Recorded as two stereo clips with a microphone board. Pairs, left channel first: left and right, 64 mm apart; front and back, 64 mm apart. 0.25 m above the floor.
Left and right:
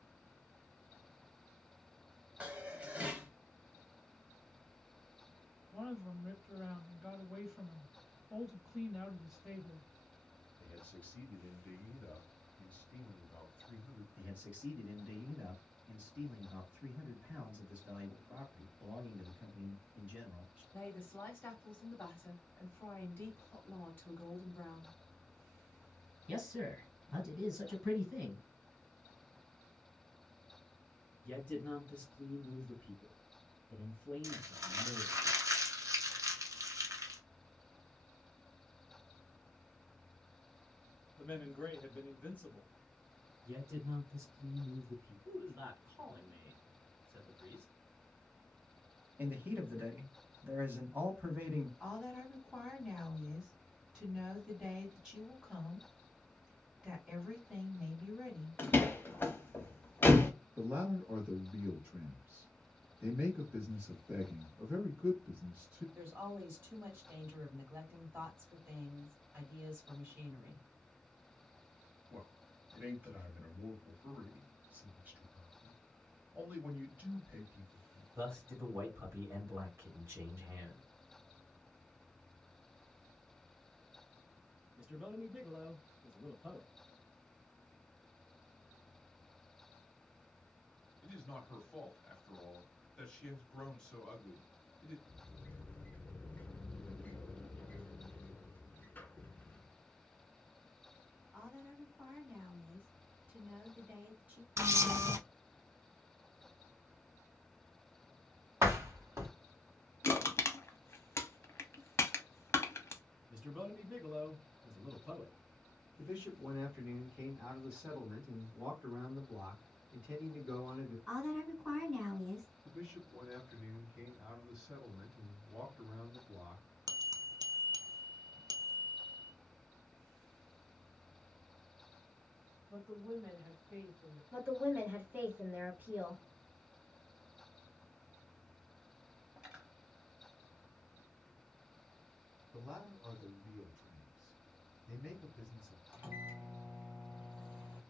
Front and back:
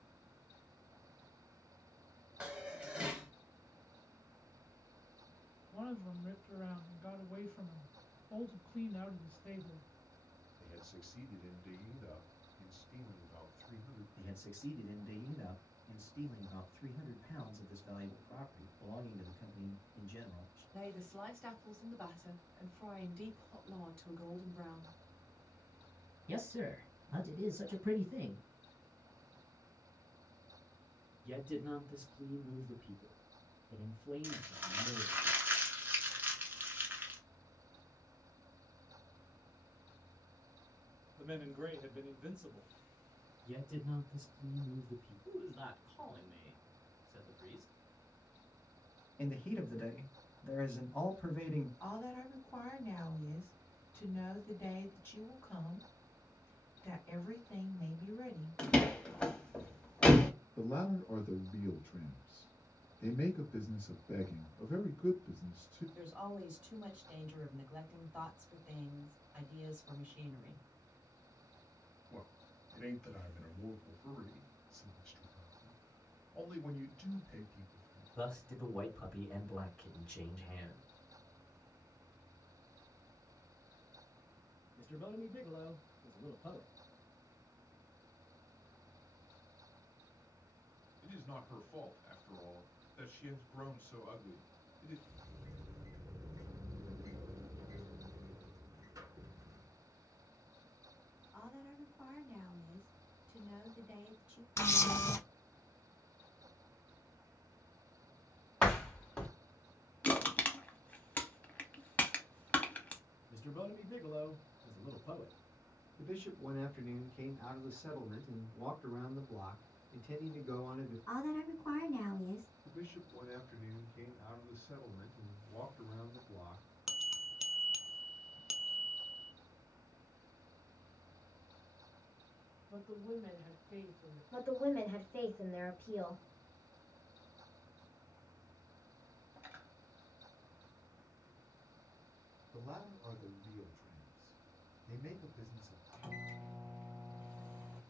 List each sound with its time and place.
2.4 s dishes clattering: 130° right, 0.6 m
5.7 s a woman speaking: 15° right, 0.9 m
10.6 s a man speaking: 80° left, 1.2 m
14.2 s a man speaking: 30° right, 1.3 m
20.7 s a woman speaking: 65° left, 1.0 m
26.3 s a man speaking: 160° right, 1.8 m
31.2 s a man speaking: 135° left, 1.3 m
34.2 s crumpling: 120° right, 0.8 m
41.2 s a man speaking: 125° left, 1.1 m
43.5 s a man speaking: 95° right, 1.4 m
45.2 s a man speaking: 95° right, 1.5 m
49.2 s a man speaking: 55° right, 1.1 m
51.8 s a woman speaking: 15° right, 1.5 m
58.6 s a door slam: 65° left, 0.7 m
60.6 s a man speaking: 35° right, 1.2 m
66.0 s a woman speaking: 115° right, 1.6 m
72.1 s a man speaking: 65° right, 1.6 m
78.2 s a man speaking: 70° right, 1.7 m
84.8 s a man speaking: 25° right, 1.0 m
91.0 s a man speaking: 25° left, 1.2 m
95.1 s a sliding door: 155° left, 0.5 m
101.3 s a woman speaking: 130° right, 1.4 m
104.6 s a camera shutter: 45° right, 0.6 m
108.6 s a door slam: 70° right, 1.4 m
110.0 s crushing: 60° left, 0.6 m
113.3 s a man speaking: 10° right, 1.8 m
116.0 s a man speaking: 40° right, 1.7 m
121.1 s a woman speaking: 5° left, 2.0 m
122.7 s a man speaking: 10° right, 2.0 m
126.9 s a bell: 95° right, 0.5 m
132.7 s a woman speaking: 120° right, 1.5 m
134.3 s a woman speaking: 45° right, 1.4 m
139.4 s cutlery clinking: 155° right, 0.9 m
142.5 s a man speaking: 165° right, 1.3 m
145.9 s a microwave: 125° right, 0.8 m